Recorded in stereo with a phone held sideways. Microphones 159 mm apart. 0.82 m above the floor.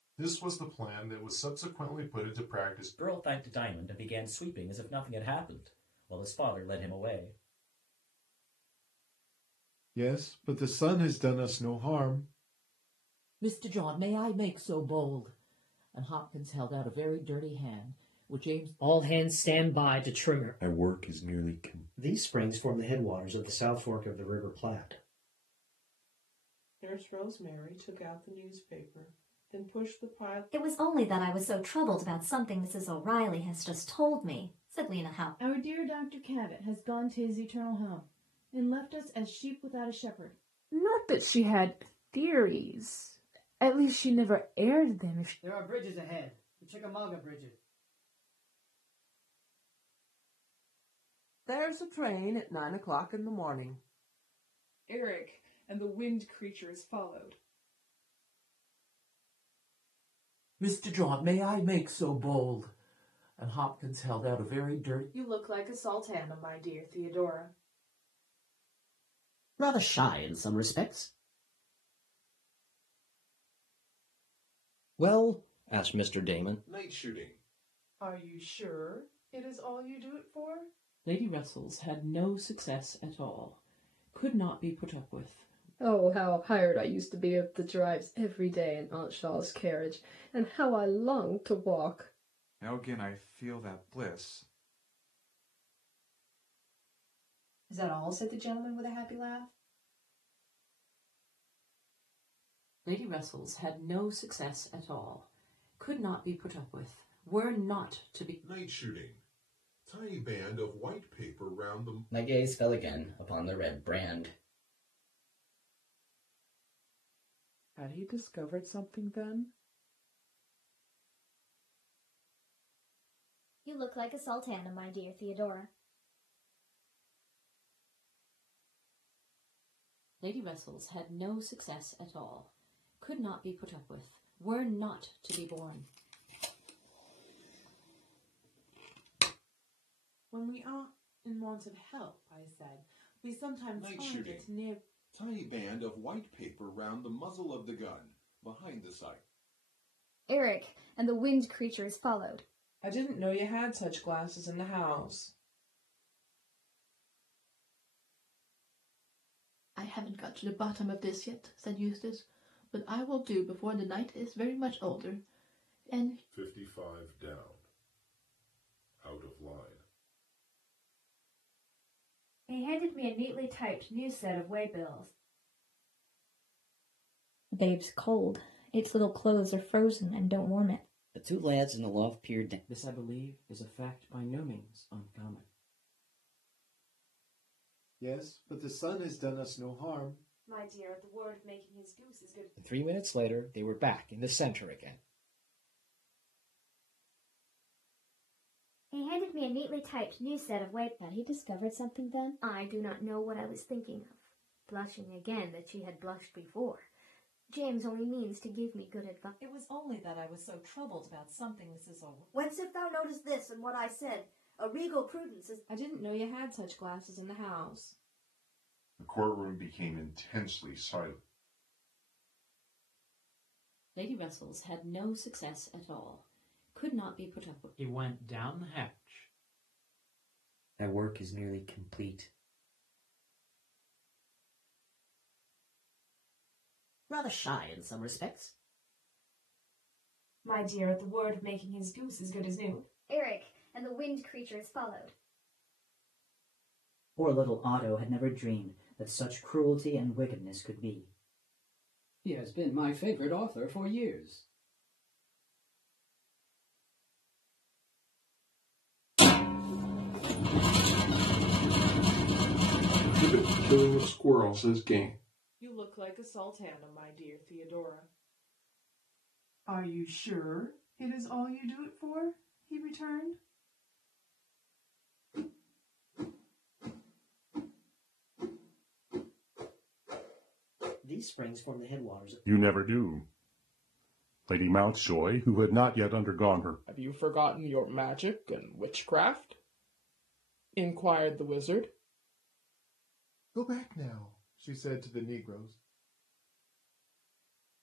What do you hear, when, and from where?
0.2 s a man speaking: 15° left (ahead or behind), 2.5 m
3.0 s a man speaking: 70° left (ahead or behind), 1.3 m
10.0 s a man speaking: 5° right (ahead or behind), 1.0 m
13.4 s a woman speaking: 30° right (ahead or behind), 0.7 m
18.8 s a man speaking: 55° left (ahead or behind), 0.5 m
20.6 s a man speaking: 60° left (ahead or behind), 0.7 m
22.0 s a man speaking: 55° right (ahead or behind), 1.6 m
26.8 s a woman speaking: 50° left (ahead or behind), 1.6 m
30.5 s a woman speaking: centre (ahead or behind), 1.6 m
35.4 s a woman speaking: 45° right (ahead or behind), 0.8 m
40.7 s a woman speaking: 20° right (ahead or behind), 0.5 m
45.4 s a man speaking: 20° right (ahead or behind), 1.5 m
51.5 s a woman speaking: 20° left (ahead or behind), 0.6 m
54.9 s a woman speaking: 55° left (ahead or behind), 1.3 m
60.6 s a woman speaking: 15° right (ahead or behind), 1.5 m
65.1 s a woman speaking: 25° right (ahead or behind), 1.7 m
69.6 s a man speaking: 25° left (ahead or behind), 0.6 m
75.0 s a man speaking: 45° left (ahead or behind), 0.5 m
76.7 s a man speaking: 30° left (ahead or behind), 2 m
78.0 s a woman speaking: 5° right (ahead or behind), 2 m
81.1 s a woman speaking: 50° left (ahead or behind), 0.7 m
85.8 s a woman speaking: 10° right (ahead or behind), 0.6 m
92.6 s a man speaking: 5° left (ahead or behind), 1.0 m
97.7 s a woman speaking: 25° right (ahead or behind), 2 m
102.9 s a woman speaking: 20° right (ahead or behind), 1.6 m
108.4 s a man speaking: 20° right (ahead or behind), 2 m
112.1 s a man speaking: 65° left (ahead or behind), 1.4 m
117.8 s a woman speaking: 10° left (ahead or behind), 0.7 m
123.7 s a woman speaking: 35° left (ahead or behind), 1.0 m
130.2 s a woman speaking: 30° right (ahead or behind), 0.9 m
135.3 s tape being pulled: 45° left (ahead or behind), 0.7 m
140.3 s a woman speaking: 30° right (ahead or behind), 1.6 m
143.8 s a man speaking: 40° left (ahead or behind), 1.3 m
150.3 s a woman speaking: 25° right (ahead or behind), 0.5 m
152.8 s a woman speaking: 45° left (ahead or behind), 1.5 m
159.8 s a woman speaking: centre (ahead or behind), 1.0 m
166.3 s a man speaking: 20° left (ahead or behind), 2.5 m
172.5 s a woman speaking: 15° right (ahead or behind), 2.5 m
177.5 s a woman speaking: 40° left (ahead or behind), 0.6 m
181.2 s a man speaking: 50° right (ahead or behind), 0.5 m
182.7 s a man speaking: 30° left (ahead or behind), 0.8 m
188.0 s a man speaking: 25° left (ahead or behind), 1.5 m
190.5 s a woman speaking: 40° right (ahead or behind), 2.5 m
192.6 s a man speaking: 55° right (ahead or behind), 0.6 m
198.9 s a woman speaking: 15° left (ahead or behind), 1.1 m
201.0 s a woman speaking: 35° left (ahead or behind), 1.1 m
202.4 s a woman speaking: 15° right (ahead or behind), 1.0 m
209.4 s a woman speaking: 40° right (ahead or behind), 1.7 m
212.3 s a woman speaking: 20° left (ahead or behind), 1.8 m
215.7 s a woman speaking: 35° right (ahead or behind), 1.1 m
219.0 s a man speaking: 20° left (ahead or behind), 2 m
224.0 s a woman speaking: 45° left (ahead or behind), 1.1 m
227.8 s a man speaking: 5° left (ahead or behind), 1.8 m
230.8 s a man speaking: 70° right (ahead or behind), 1.2 m
237.1 s a man speaking: 15° left (ahead or behind), 1.0 m
240.4 s a woman speaking: 40° left (ahead or behind), 2.5 m
243.1 s a woman speaking: 10° left (ahead or behind), 1.6 m
247.2 s a man speaking: 30° left (ahead or behind), 1.5 m
252.2 s a man speaking: 35° left (ahead or behind), 1.0 m
259.2 s a rattle: 35° left (ahead or behind), 0.7 m
263.1 s a man speaking: 30° left (ahead or behind), 2 m
265.6 s a woman speaking: 45° left (ahead or behind), 1.3 m
269.7 s a woman speaking: 15° left (ahead or behind), 2.5 m
275.3 s a whoosh: 20° right (ahead or behind), 2.5 m
281.0 s a man speaking: 45° left (ahead or behind), 1.5 m
282.5 s a man speaking: 25° right (ahead or behind), 0.5 m
286.9 s a woman speaking: 45° right (ahead or behind), 0.7 m
293.6 s a man speaking: 25° left (ahead or behind), 0.7 m